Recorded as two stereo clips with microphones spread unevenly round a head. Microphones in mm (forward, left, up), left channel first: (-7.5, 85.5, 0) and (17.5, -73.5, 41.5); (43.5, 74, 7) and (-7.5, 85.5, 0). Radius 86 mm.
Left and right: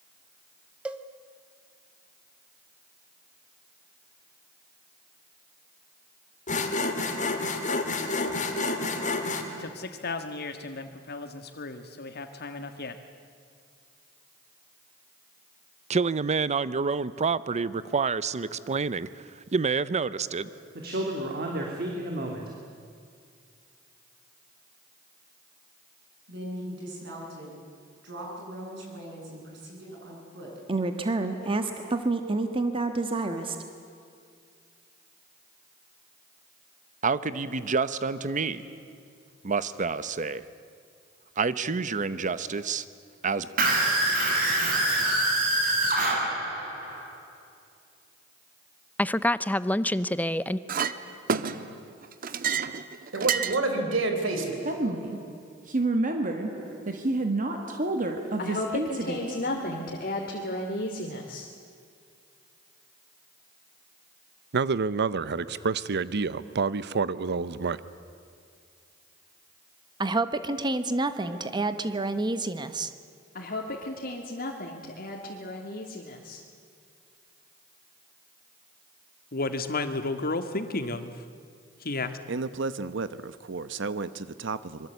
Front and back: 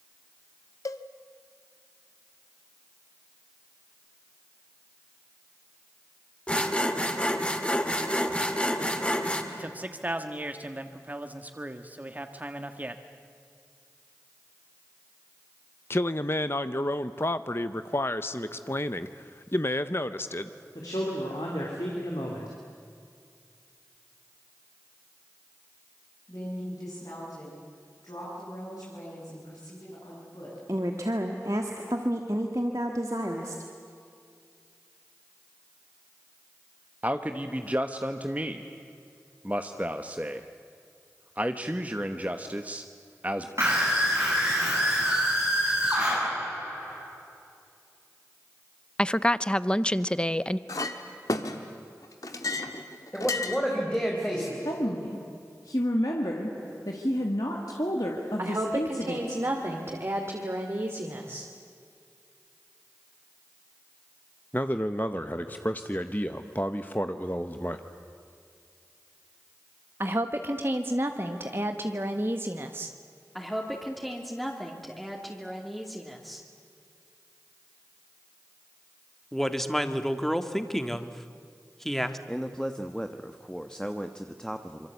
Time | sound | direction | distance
0.8 | a cowbell | 5° left | 1.2 m
6.5 | sawing | 55° left | 2.5 m
9.5 | a man speaking | 110° left | 1.4 m
15.9 | a man speaking | 35° right | 0.6 m
20.8 | a man speaking | 45° right | 3 m
26.3 | a woman speaking | 60° right | 9.5 m
30.7 | a woman speaking | 145° right | 1.4 m
37.0 | a man speaking | 130° right | 1.0 m
43.6 | a scream | 125° right | 7.5 m
49.0 | a woman speaking | 60° left | 0.6 m
50.7 | a clink | 50° right | 0.9 m
53.1 | a man speaking | 95° right | 3.5 m
54.6 | a woman speaking | 35° right | 1.9 m
58.4 | a woman speaking | 130° left | 2.5 m
64.5 | a man speaking | 85° right | 0.8 m
70.0 | a woman speaking | 150° right | 1.3 m
73.3 | a woman speaking | 75° left | 2.5 m
79.3 | a woman speaking | 70° left | 1.6 m
82.3 | a man speaking | 100° right | 0.9 m